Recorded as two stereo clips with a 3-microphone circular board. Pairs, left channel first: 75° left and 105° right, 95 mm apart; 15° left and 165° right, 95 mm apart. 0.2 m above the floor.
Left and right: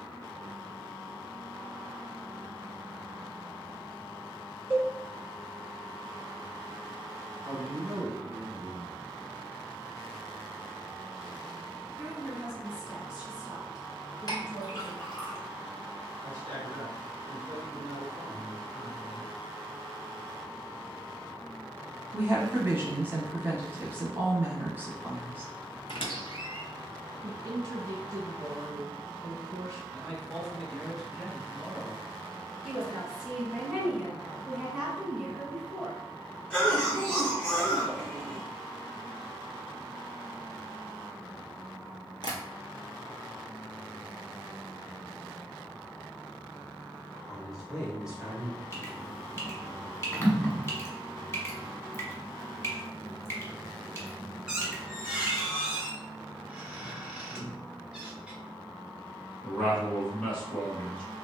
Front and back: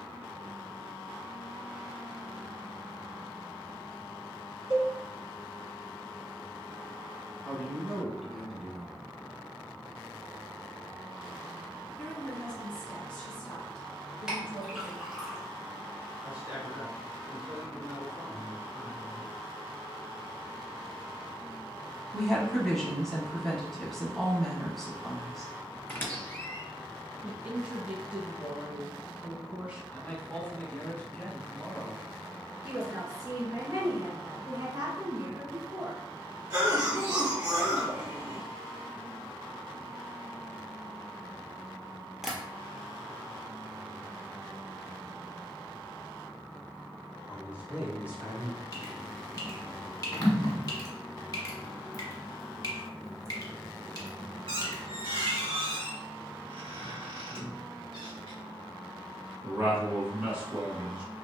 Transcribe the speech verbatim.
How do you know it began to be? Hearing her husband's steps, she stopped. Then he drove her back. I staggered up and put another phone. We have provisions and preventatives in all manner of supplies. An interdicted word, of course, I might fall from the carriage again tomorrow. He was not seen by many men who had happened near her before. On his way, Miss Fanny. The rattle of mess wagons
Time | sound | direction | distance
4.7 | a cowbell | 170° right | 1.5 m
7.4 | a man speaking | 75° right | 1.3 m
12.0 | a woman speaking | 45° right | 1.3 m
14.3 | a clink | 115° left | 1.5 m
16.2 | a man speaking | 135° left | 2.0 m
22.1 | a woman speaking | 65° right | 1.2 m
25.9 | a squeak | 85° left | 0.7 m
27.2 | a woman speaking | 100° right | 1.2 m
29.9 | a man speaking | 20° right | 1.0 m
32.6 | a woman speaking | 175° left | 1.8 m
36.5 | a cough | 150° left | 1.8 m
42.2 | tapping | 110° left | 1.1 m
47.3 | a man speaking | 175° right | 1.6 m
48.7 | dripping | 25° left | 0.9 m
54.5 | a squeak | 170° left | 1.3 m
59.4 | a man speaking | 145° left | 1.4 m